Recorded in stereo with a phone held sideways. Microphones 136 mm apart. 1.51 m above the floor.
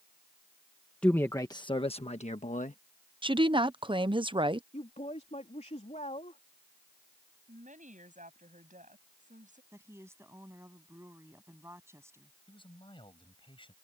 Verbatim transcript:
Do me a great service, my dear boy. Should he not claim his right? You boys might wish as well. Many years after her death, seems that he is the owner of a brewery up in Rochester. He was a mild and patient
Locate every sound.
1.0 s a man speaking: 10° left (ahead or behind); by 2.8 s 70° left (ahead or behind)
3.2 s a woman speaking: 35° right (ahead or behind)
4.7 s a woman speaking: 55° left (ahead or behind)
7.5 s a woman speaking: 65° right (ahead or behind)
9.7 s a woman speaking: 20° right (ahead or behind)
12.5 s a man speaking: 35° left (ahead or behind)